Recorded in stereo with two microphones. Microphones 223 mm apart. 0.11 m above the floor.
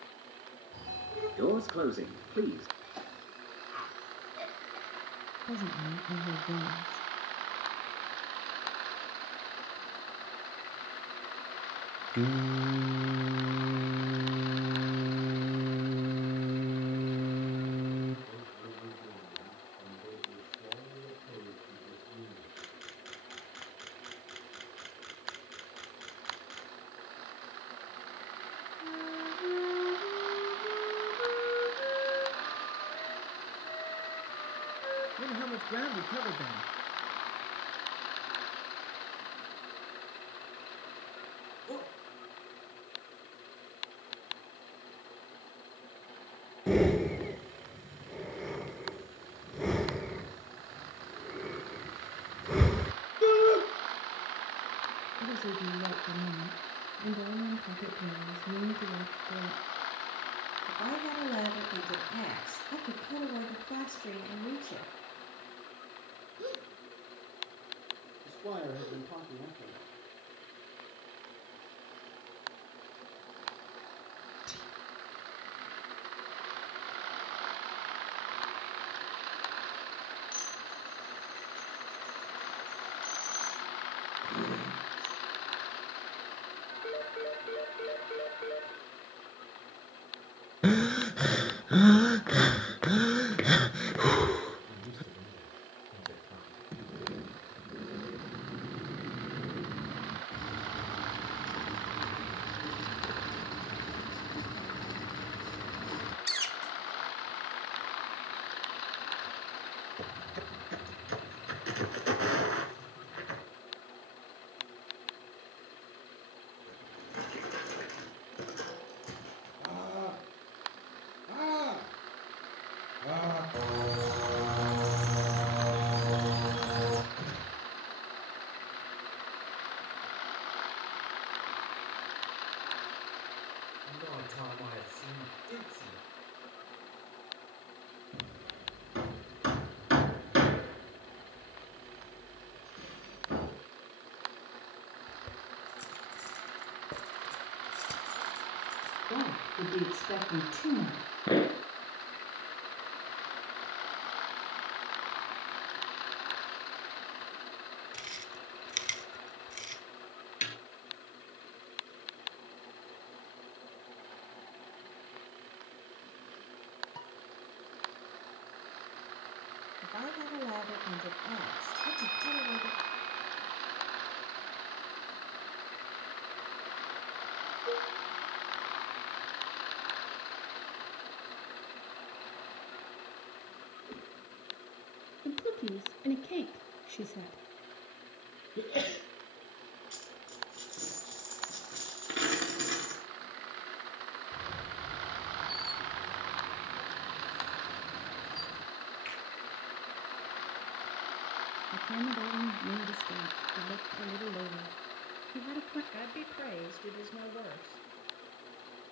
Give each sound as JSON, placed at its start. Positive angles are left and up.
{"t": 0.7, "sound": "a sliding door", "side_deg": -60, "distance_m": 0.9}
{"t": 2.8, "sound": "a cough", "side_deg": -5, "distance_m": 4.5}
{"t": 5.5, "sound": "a woman speaking", "side_deg": 25, "distance_m": 2.0}
{"t": 12.1, "sound": "singing", "side_deg": -40, "distance_m": 1.5}
{"t": 18.3, "sound": "a man speaking", "side_deg": 5, "distance_m": 9.5}
{"t": 22.6, "sound": "a camera shutter", "side_deg": 0, "distance_m": 1.4}
{"t": 28.8, "sound": "a flute", "side_deg": 20, "distance_m": 0.9}
{"t": 35.2, "sound": "a man speaking", "side_deg": 10, "distance_m": 1.4}
{"t": 41.7, "sound": "a shout", "side_deg": 25, "distance_m": 3.5}
{"t": 46.7, "sound": "breathing", "side_deg": 0, "distance_m": 0.6}
{"t": 53.2, "sound": "a shout", "side_deg": 35, "distance_m": 1.4}
{"t": 55.2, "sound": "a woman speaking", "side_deg": -55, "distance_m": 2.0}
{"t": 60.7, "sound": "a woman speaking", "side_deg": 40, "distance_m": 5.0}
{"t": 66.4, "sound": "a gasp", "side_deg": -70, "distance_m": 1.7}
{"t": 68.2, "sound": "a man speaking", "side_deg": -30, "distance_m": 4.0}
{"t": 74.5, "sound": "whispering", "side_deg": -5, "distance_m": 1.7}
{"t": 80.3, "sound": "dishes clattering", "side_deg": 20, "distance_m": 2.5}
{"t": 84.2, "sound": "a drawer", "side_deg": 70, "distance_m": 3.5}
{"t": 86.7, "sound": "a phone ringing", "side_deg": 40, "distance_m": 8.0}
{"t": 90.6, "sound": "breathing", "side_deg": 5, "distance_m": 0.7}
{"t": 94.7, "sound": "a man speaking", "side_deg": -20, "distance_m": 4.5}
{"t": 96.7, "sound": "a sliding door", "side_deg": -10, "distance_m": 0.6}
{"t": 100.3, "sound": "boiling", "side_deg": 20, "distance_m": 0.9}
{"t": 106.3, "sound": "a bird", "side_deg": -45, "distance_m": 0.5}
{"t": 110.0, "sound": "footsteps", "side_deg": -30, "distance_m": 1.0}
{"t": 116.7, "sound": "a drawer", "side_deg": 75, "distance_m": 4.5}
{"t": 119.6, "sound": "a scream", "side_deg": -50, "distance_m": 3.5}
{"t": 123.5, "sound": "a bird", "side_deg": -30, "distance_m": 2.5}
{"t": 127.1, "sound": "a whoosh", "side_deg": -45, "distance_m": 5.5}
{"t": 133.9, "sound": "a man speaking", "side_deg": -45, "distance_m": 7.5}
{"t": 138.1, "sound": "hammering", "side_deg": -70, "distance_m": 5.0}
{"t": 145.1, "sound": "keys jangling", "side_deg": 50, "distance_m": 1.6}
{"t": 149.1, "sound": "a woman speaking", "side_deg": 30, "distance_m": 6.0}
{"t": 151.3, "sound": "a pop", "side_deg": 20, "distance_m": 1.5}
{"t": 157.9, "sound": "chewing", "side_deg": -35, "distance_m": 0.9}
{"t": 160.4, "sound": "a snare drum", "side_deg": 35, "distance_m": 1.6}
{"t": 166.9, "sound": "dishes clattering", "side_deg": 15, "distance_m": 1.5}
{"t": 169.8, "sound": "a woman speaking", "side_deg": -25, "distance_m": 4.5}
{"t": 171.8, "sound": "a bell", "side_deg": -40, "distance_m": 1.5}
{"t": 177.7, "sound": "dishes clattering", "side_deg": -20, "distance_m": 8.0}
{"t": 183.9, "sound": "a whoosh", "side_deg": 5, "distance_m": 7.5}
{"t": 185.2, "sound": "a woman speaking", "side_deg": 30, "distance_m": 1.3}
{"t": 188.6, "sound": "a sneeze", "side_deg": 60, "distance_m": 3.0}
{"t": 189.9, "sound": "a dropped coin", "side_deg": -60, "distance_m": 2.5}
{"t": 194.3, "sound": "a squeak", "side_deg": 0, "distance_m": 2.0}
{"t": 199.1, "sound": "a finger snap", "side_deg": -40, "distance_m": 7.5}
{"t": 201.7, "sound": "a woman speaking", "side_deg": 10, "distance_m": 1.3}
{"t": 205.9, "sound": "a woman speaking", "side_deg": 40, "distance_m": 1.7}